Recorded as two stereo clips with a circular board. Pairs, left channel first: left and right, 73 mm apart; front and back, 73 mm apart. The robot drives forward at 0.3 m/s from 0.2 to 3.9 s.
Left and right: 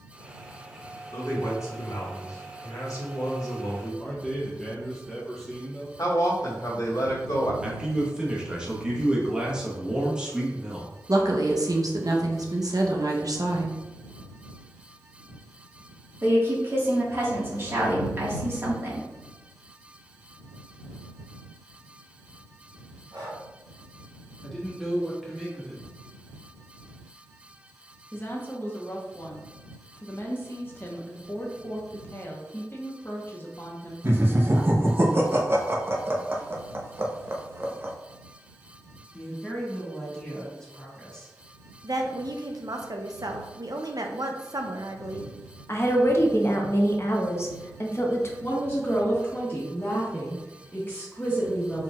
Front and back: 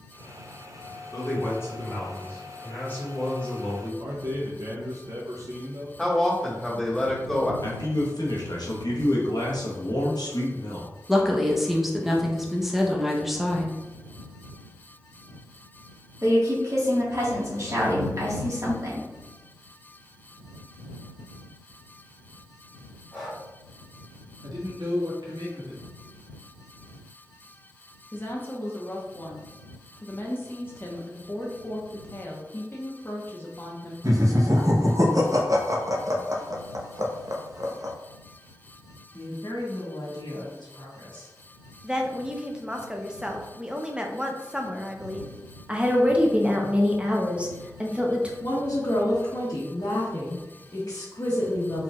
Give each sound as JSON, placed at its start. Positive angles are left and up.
{"t": 1.1, "sound": "a man speaking", "azimuth_deg": 50, "distance_m": 1.9}
{"t": 4.0, "sound": "a man speaking", "azimuth_deg": 175, "distance_m": 0.6}
{"t": 6.0, "sound": "a man speaking", "azimuth_deg": 85, "distance_m": 1.6}
{"t": 7.6, "sound": "a man speaking", "azimuth_deg": -10, "distance_m": 1.2}
{"t": 11.1, "sound": "a woman speaking", "azimuth_deg": -95, "distance_m": 0.8}
{"t": 16.2, "sound": "a woman speaking", "azimuth_deg": -140, "distance_m": 1.5}
{"t": 23.1, "sound": "breathing", "azimuth_deg": -80, "distance_m": 2.0}
{"t": 24.4, "sound": "a man speaking", "azimuth_deg": 180, "distance_m": 1.6}
{"t": 28.1, "sound": "a woman speaking", "azimuth_deg": 45, "distance_m": 0.9}
{"t": 34.0, "sound": "laughter", "azimuth_deg": -145, "distance_m": 0.8}
{"t": 39.1, "sound": "a woman speaking", "azimuth_deg": 10, "distance_m": 1.7}
{"t": 41.8, "sound": "a woman speaking", "azimuth_deg": -105, "distance_m": 0.6}
{"t": 45.7, "sound": "a woman speaking", "azimuth_deg": 115, "distance_m": 0.8}
{"t": 48.4, "sound": "a woman speaking", "azimuth_deg": 30, "distance_m": 1.1}